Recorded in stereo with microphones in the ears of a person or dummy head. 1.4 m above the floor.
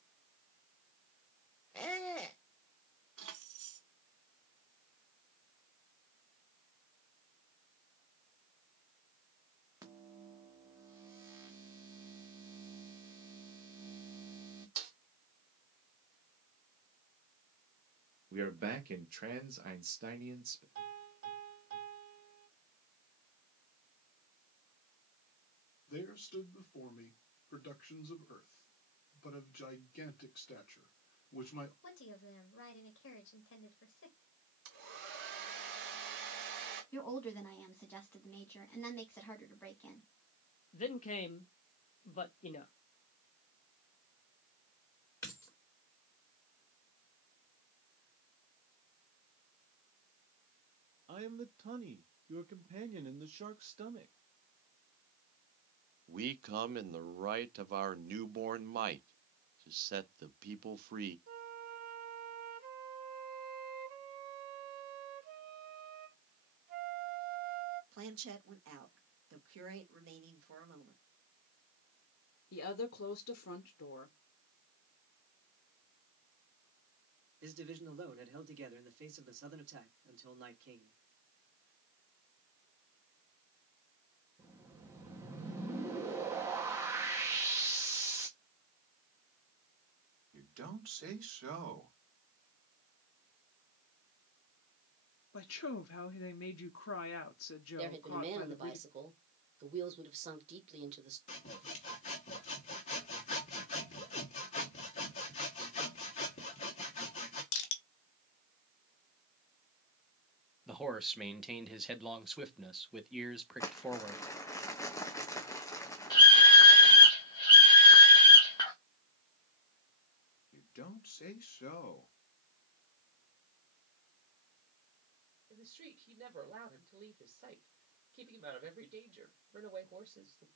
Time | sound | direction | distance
1.7 | a squeak | 5° left (ahead or behind) | 0.7 m
3.2 | keys jangling | 80° right | 2.5 m
9.8 | a microwave | 20° right (ahead or behind) | 1.2 m
14.8 | a snare drum | 35° right (ahead or behind) | 1.3 m
18.3 | a man speaking | 50° right (ahead or behind) | 1.0 m
20.8 | a piano | 70° right (ahead or behind) | 2.5 m
25.9 | a man speaking | 50° left (ahead or behind) | 1.7 m
31.8 | a woman speaking | 65° left (ahead or behind) | 1.6 m
34.6 | a hair dryer | 60° right (ahead or behind) | 2.5 m
36.9 | a woman speaking | 10° left (ahead or behind) | 2 m
40.7 | a man speaking | 40° left (ahead or behind) | 0.8 m
45.2 | a dropped coin | 15° left (ahead or behind) | 2 m
51.1 | a man speaking | 40° right (ahead or behind) | 0.5 m
56.1 | a man speaking | 50° right (ahead or behind) | 0.6 m
61.3 | a flute | 55° right (ahead or behind) | 1.5 m
67.9 | a woman speaking | 80° right | 1.6 m
72.5 | a woman speaking | 80° left | 0.8 m
77.4 | a man speaking | 75° right (ahead or behind) | 2 m
84.4 | a whoosh | 15° right (ahead or behind) | 1.0 m
90.3 | a man speaking | 80° right | 2 m
95.3 | a woman speaking | 65° left (ahead or behind) | 0.7 m
97.8 | a woman speaking | 40° right (ahead or behind) | 1.3 m
101.3 | sawing | 40° left (ahead or behind) | 1.4 m
107.5 | crushing | 70° left (ahead or behind) | 1.0 m
110.7 | a man speaking | centre (ahead or behind) | 0.9 m
113.6 | crumpling | 15° left (ahead or behind) | 0.6 m
116.1 | a scream | 20° left (ahead or behind) | 0.8 m
120.5 | a man speaking | 45° left (ahead or behind) | 0.9 m
125.5 | a woman speaking | 45° right (ahead or behind) | 1.6 m